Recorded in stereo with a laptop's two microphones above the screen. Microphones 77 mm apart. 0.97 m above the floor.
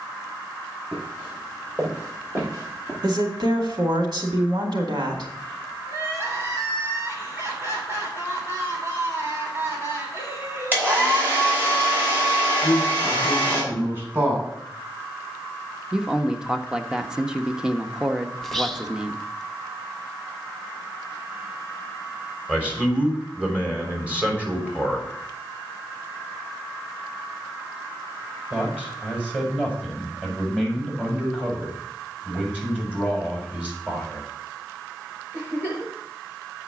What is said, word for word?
Is it therefore to be wondered at You've only talked like that since you became a horrid, what's-his-name. I slew the man in Central Park. But I said nothing and remained under cover, waiting to draw his fire.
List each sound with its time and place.
0.9 s footsteps: 15° right (ahead or behind), 6.5 m; by 2.9 s 40° right (ahead or behind), 6.5 m
3.0 s a woman speaking: 70° right (ahead or behind), 2.5 m
5.9 s crying: 35° right (ahead or behind), 2.5 m
10.7 s a hair dryer: 25° right (ahead or behind), 5.5 m
12.6 s a man speaking: 25° right (ahead or behind), 6 m
15.9 s a man speaking: 10° right (ahead or behind), 1.1 m
18.4 s whispering: 5° left (ahead or behind), 1.3 m
22.5 s a man speaking: 15° right (ahead or behind), 3.5 m
28.5 s a man speaking: 15° right (ahead or behind), 4.5 m
35.3 s a giggle: 20° right (ahead or behind), 6.5 m